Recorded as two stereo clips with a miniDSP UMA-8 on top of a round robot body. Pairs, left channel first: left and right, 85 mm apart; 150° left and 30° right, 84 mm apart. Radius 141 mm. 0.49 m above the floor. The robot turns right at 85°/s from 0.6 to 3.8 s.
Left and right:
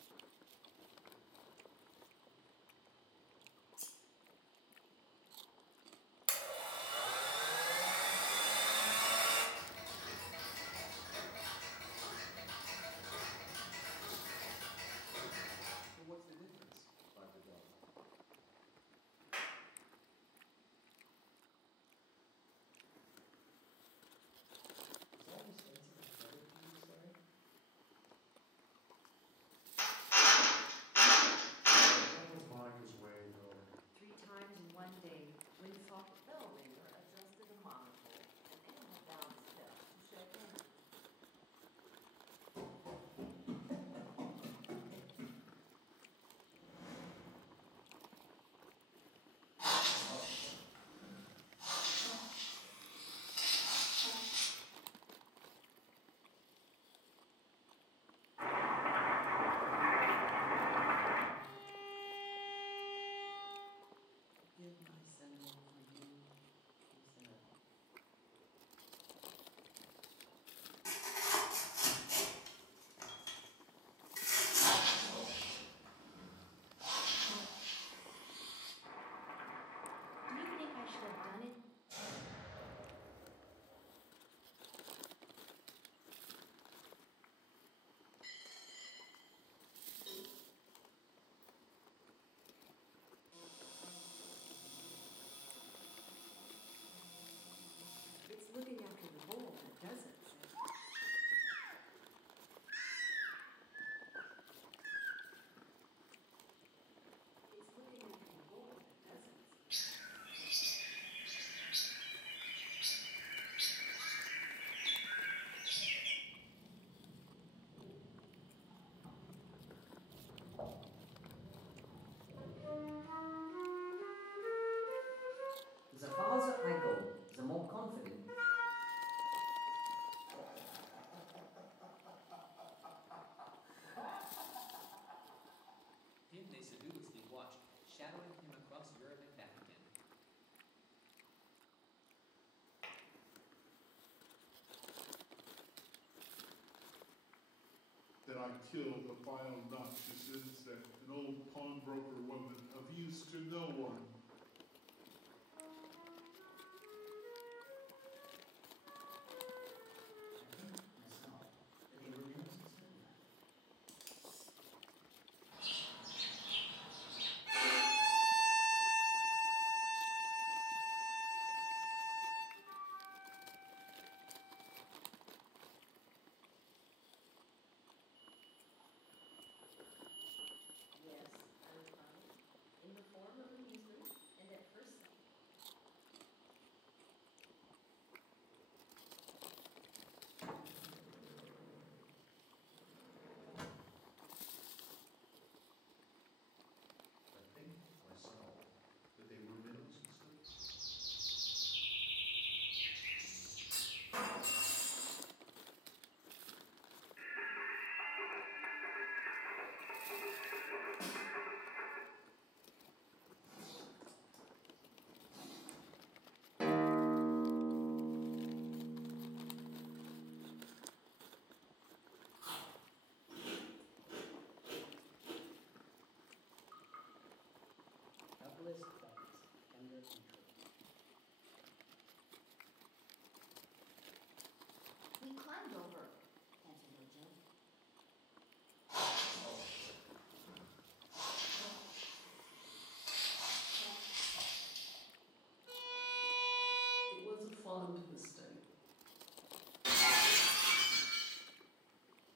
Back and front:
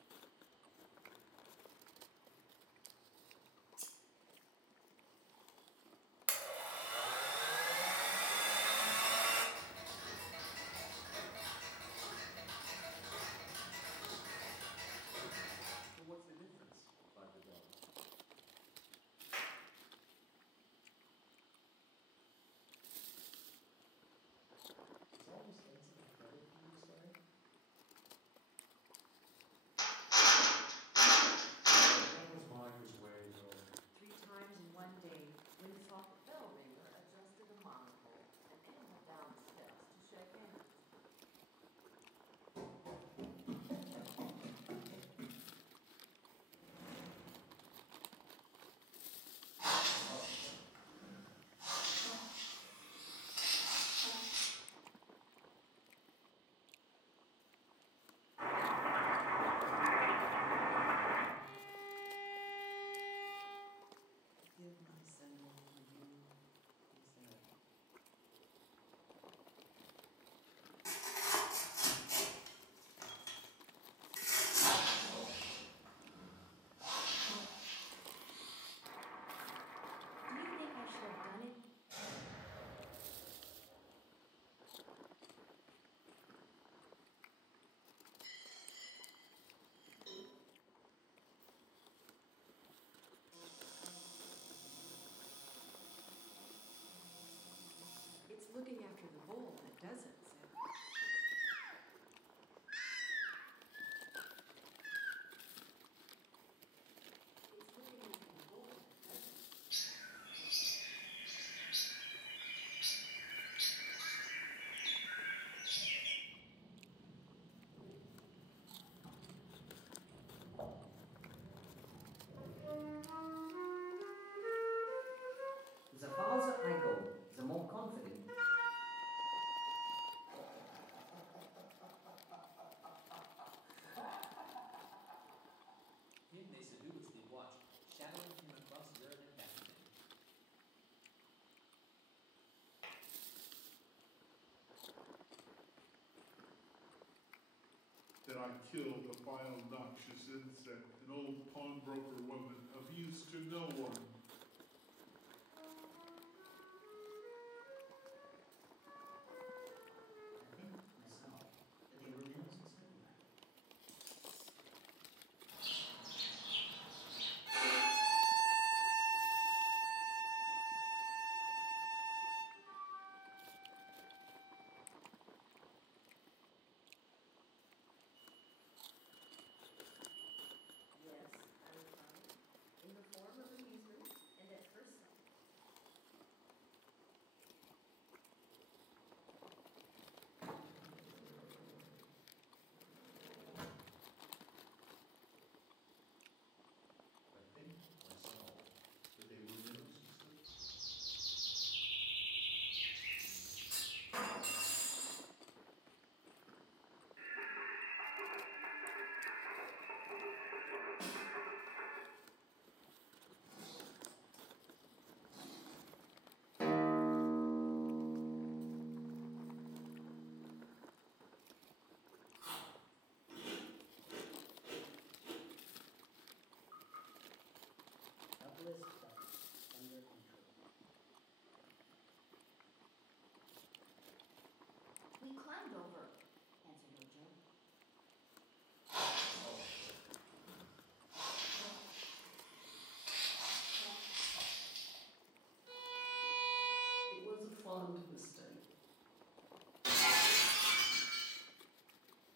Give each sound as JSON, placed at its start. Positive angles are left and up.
{"t": 3.8, "sound": "scissors", "azimuth_deg": 50, "distance_m": 1.1}
{"t": 6.3, "sound": "a blender", "azimuth_deg": -100, "distance_m": 0.6}
{"t": 9.6, "sound": "ticking", "azimuth_deg": 40, "distance_m": 1.0}
{"t": 16.0, "sound": "a man speaking", "azimuth_deg": 100, "distance_m": 0.8}
{"t": 19.3, "sound": "a clap", "azimuth_deg": -145, "distance_m": 1.0}
{"t": 25.1, "sound": "a man speaking", "azimuth_deg": 100, "distance_m": 0.9}
{"t": 29.8, "sound": "a drill", "azimuth_deg": 145, "distance_m": 0.7}
{"t": 32.1, "sound": "a man speaking", "azimuth_deg": -55, "distance_m": 1.2}
{"t": 33.9, "sound": "a woman speaking", "azimuth_deg": 130, "distance_m": 0.8}
{"t": 36.1, "sound": "a woman speaking", "azimuth_deg": -55, "distance_m": 0.7}
{"t": 42.5, "sound": "running footsteps", "azimuth_deg": -25, "distance_m": 1.0}
{"t": 46.5, "sound": "a whoosh", "azimuth_deg": 110, "distance_m": 0.6}
{"t": 49.6, "sound": "breathing", "azimuth_deg": 30, "distance_m": 1.5}
{"t": 58.4, "sound": "chopping", "azimuth_deg": -65, "distance_m": 1.8}
{"t": 61.4, "sound": "a violin", "azimuth_deg": 50, "distance_m": 1.0}
{"t": 64.4, "sound": "a woman speaking", "azimuth_deg": 140, "distance_m": 0.7}
{"t": 70.8, "sound": "tearing paper", "azimuth_deg": 120, "distance_m": 0.7}
{"t": 74.6, "sound": "breathing", "azimuth_deg": -80, "distance_m": 1.6}
{"t": 78.8, "sound": "chopping", "azimuth_deg": 70, "distance_m": 0.7}
{"t": 80.3, "sound": "a woman speaking", "azimuth_deg": -30, "distance_m": 0.7}
{"t": 81.9, "sound": "an explosion", "azimuth_deg": -100, "distance_m": 1.5}
{"t": 88.2, "sound": "a dropped coin", "azimuth_deg": -15, "distance_m": 0.7}
{"t": 90.1, "sound": "a cowbell", "azimuth_deg": -35, "distance_m": 1.5}
{"t": 91.4, "sound": "a ringtone", "azimuth_deg": -105, "distance_m": 1.4}
{"t": 93.3, "sound": "a cupboard door", "azimuth_deg": 25, "distance_m": 0.7}
{"t": 98.3, "sound": "a woman speaking", "azimuth_deg": 60, "distance_m": 0.7}
{"t": 100.5, "sound": "a baby crying", "azimuth_deg": -95, "distance_m": 0.6}
{"t": 107.5, "sound": "a woman speaking", "azimuth_deg": -55, "distance_m": 1.2}
{"t": 109.7, "sound": "a bird", "azimuth_deg": -165, "distance_m": 0.7}
{"t": 116.2, "sound": "breathing", "azimuth_deg": -35, "distance_m": 0.9}
{"t": 122.4, "sound": "a flute", "azimuth_deg": -65, "distance_m": 1.3}
{"t": 125.9, "sound": "a man speaking", "azimuth_deg": -90, "distance_m": 0.8}
{"t": 128.3, "sound": "a flute", "azimuth_deg": 50, "distance_m": 0.8}
{"t": 130.3, "sound": "laughter", "azimuth_deg": 130, "distance_m": 1.1}
{"t": 136.3, "sound": "a man speaking", "azimuth_deg": 5, "distance_m": 0.9}
{"t": 142.8, "sound": "tapping", "azimuth_deg": 135, "distance_m": 1.0}
{"t": 148.3, "sound": "a man speaking", "azimuth_deg": 100, "distance_m": 0.8}
{"t": 155.2, "sound": "a flute", "azimuth_deg": -85, "distance_m": 1.8}
{"t": 160.4, "sound": "a man speaking", "azimuth_deg": 25, "distance_m": 1.6}
{"t": 163.9, "sound": "tape being pulled", "azimuth_deg": 0, "distance_m": 0.9}
{"t": 165.5, "sound": "a bird", "azimuth_deg": -25, "distance_m": 1.2}
{"t": 167.5, "sound": "a violin", "azimuth_deg": -55, "distance_m": 0.8}
{"t": 172.5, "sound": "a flute", "azimuth_deg": -95, "distance_m": 1.1}
{"t": 178.2, "sound": "an explosion", "azimuth_deg": -40, "distance_m": 1.0}
{"t": 180.9, "sound": "a woman speaking", "azimuth_deg": 95, "distance_m": 0.9}
{"t": 184.1, "sound": "a microwave", "azimuth_deg": -115, "distance_m": 0.5}
{"t": 190.4, "sound": "a sliding door", "azimuth_deg": 20, "distance_m": 0.7}
{"t": 197.3, "sound": "a man speaking", "azimuth_deg": 145, "distance_m": 1.2}
{"t": 200.4, "sound": "a bird", "azimuth_deg": -110, "distance_m": 1.6}
{"t": 203.7, "sound": "a clunk", "azimuth_deg": -105, "distance_m": 1.6}
{"t": 207.2, "sound": "singing", "azimuth_deg": 5, "distance_m": 0.7}
{"t": 211.0, "sound": "a snare drum", "azimuth_deg": 45, "distance_m": 1.0}
{"t": 213.3, "sound": "a zipper", "azimuth_deg": -15, "distance_m": 0.9}
{"t": 216.6, "sound": "a guitar", "azimuth_deg": -155, "distance_m": 0.9}
{"t": 222.3, "sound": "chewing", "azimuth_deg": -90, "distance_m": 2.0}
{"t": 226.7, "sound": "knocking", "azimuth_deg": -10, "distance_m": 1.2}
{"t": 228.4, "sound": "a man speaking", "azimuth_deg": 155, "distance_m": 0.7}
{"t": 235.2, "sound": "a woman speaking", "azimuth_deg": -70, "distance_m": 1.0}
{"t": 238.9, "sound": "breathing", "azimuth_deg": 45, "distance_m": 0.9}
{"t": 245.7, "sound": "a violin", "azimuth_deg": -40, "distance_m": 1.1}
{"t": 247.1, "sound": "a woman speaking", "azimuth_deg": 115, "distance_m": 1.3}
{"t": 249.8, "sound": "breaking glass", "azimuth_deg": -65, "distance_m": 1.2}